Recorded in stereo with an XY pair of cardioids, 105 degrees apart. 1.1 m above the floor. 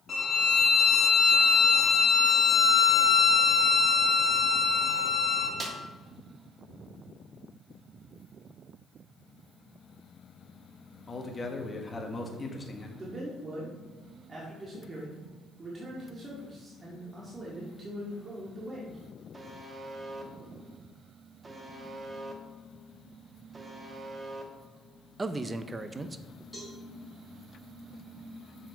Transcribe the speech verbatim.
Altogether, we have had a most interesting activity. The bit would, after disappearing, return to the surface and oscillated to and fro with the wave. Of these encouragements,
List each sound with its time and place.
0.1 s a violin: 30° left, 2 m
5.6 s a snare drum: 45° right, 1.6 m
11.1 s a man speaking: 25° left, 1.5 m
13.0 s a man speaking: 30° right, 2 m
19.3 s a buzzer: 20° right, 1.4 m
25.2 s a man speaking: 25° right, 0.6 m
26.5 s a cowbell: 15° right, 4 m